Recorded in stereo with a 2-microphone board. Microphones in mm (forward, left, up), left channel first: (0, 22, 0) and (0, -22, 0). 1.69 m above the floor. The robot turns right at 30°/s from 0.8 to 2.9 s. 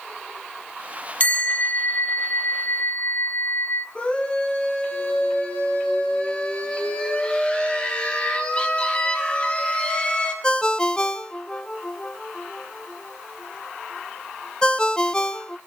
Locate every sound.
1.2 s a bell: 40° left, 1.0 m; by 3.9 s 90° left, 1.0 m
4.0 s a scream: 25° left (ahead or behind), 5 m
10.4 s a ringtone: 20° left (ahead or behind), 0.6 m